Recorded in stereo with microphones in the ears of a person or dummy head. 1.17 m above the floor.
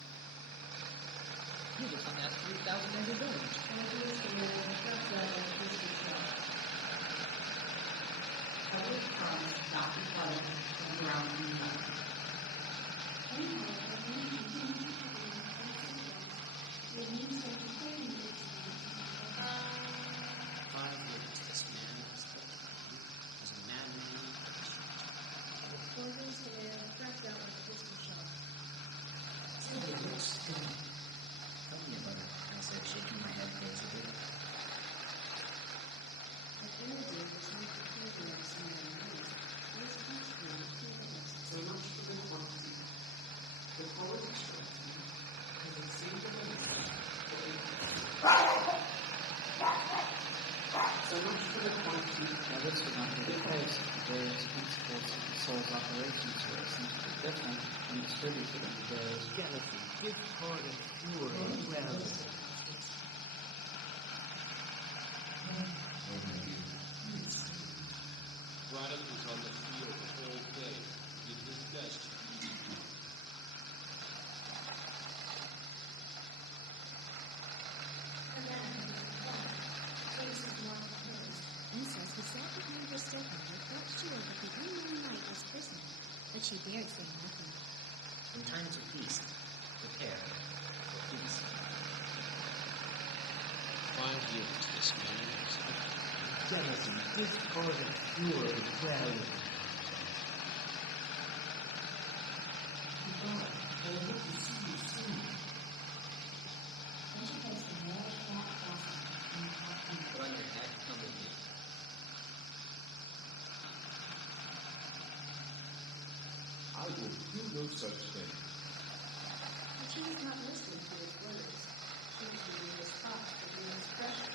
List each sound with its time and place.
1.8 s a man speaking: 25° right (ahead or behind), 1.4 m
3.7 s a woman speaking: 50° right (ahead or behind), 1.9 m
8.7 s a woman speaking: 55° left (ahead or behind), 3.5 m
13.3 s a woman speaking: 15° left (ahead or behind), 3 m
19.4 s a guitar: 20° left (ahead or behind), 5 m
20.7 s a man speaking: 70° right (ahead or behind), 1.5 m
25.9 s a woman speaking: 55° right (ahead or behind), 2 m
29.6 s a man speaking: 60° right (ahead or behind), 3.5 m
31.7 s a man speaking: 55° right (ahead or behind), 1.5 m
36.6 s a woman speaking: 40° left (ahead or behind), 1.9 m
41.5 s a woman speaking: 60° left (ahead or behind), 4 m
46.6 s footsteps: 55° right (ahead or behind), 6.5 m; by 48.1 s 65° right (ahead or behind), 4.5 m
48.2 s a dog barking: 20° left (ahead or behind), 1.1 m
51.0 s a woman speaking: 30° right (ahead or behind), 4 m
52.5 s a man speaking: 20° right (ahead or behind), 1.5 m
59.3 s a man speaking: 15° right (ahead or behind), 1.3 m
61.3 s a woman speaking: 40° left (ahead or behind), 4 m
65.4 s a man speaking: 15° left (ahead or behind), 7 m
68.7 s a man speaking: 35° right (ahead or behind), 2.5 m
72.2 s a drawer: 85° right, 4 m
78.3 s a woman speaking: 60° right (ahead or behind), 5.5 m
81.7 s a woman speaking: 50° right (ahead or behind), 0.9 m
88.3 s a man speaking: 60° right (ahead or behind), 1.5 m
93.9 s a man speaking: 30° left (ahead or behind), 0.8 m
96.5 s a man speaking: 20° left (ahead or behind), 1.4 m
103.0 s a man speaking: 50° left (ahead or behind), 4 m
107.1 s a woman speaking: 30° left (ahead or behind), 6 m
110.1 s a man speaking: 30° right (ahead or behind), 2 m
116.7 s a man speaking: 10° right (ahead or behind), 1.4 m
119.8 s a woman speaking: 75° right (ahead or behind), 3 m